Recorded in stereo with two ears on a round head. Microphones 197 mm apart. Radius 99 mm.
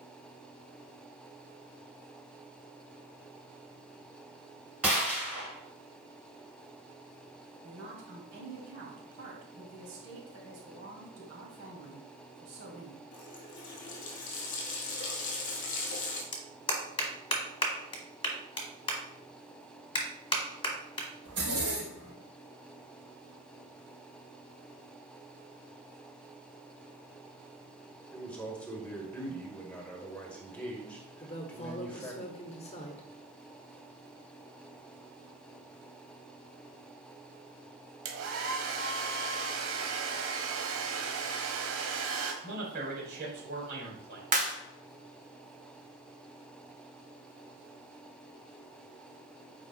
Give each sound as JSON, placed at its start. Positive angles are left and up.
{"t": 4.8, "sound": "a gunshot", "side_deg": -5, "distance_m": 2.0}
{"t": 7.6, "sound": "a woman speaking", "side_deg": -65, "distance_m": 2.5}
{"t": 13.1, "sound": "a running tap", "side_deg": 50, "distance_m": 2.0}
{"t": 16.3, "sound": "a clap", "side_deg": 25, "distance_m": 1.4}
{"t": 21.2, "sound": "a zipper", "side_deg": -80, "distance_m": 3.5}
{"t": 28.1, "sound": "a man speaking", "side_deg": 5, "distance_m": 1.4}
{"t": 31.2, "sound": "a woman speaking", "side_deg": 30, "distance_m": 1.0}
{"t": 38.0, "sound": "a hair dryer", "side_deg": -65, "distance_m": 1.0}
{"t": 42.4, "sound": "a man speaking", "side_deg": -50, "distance_m": 3.0}
{"t": 44.3, "sound": "a clap", "side_deg": -35, "distance_m": 0.9}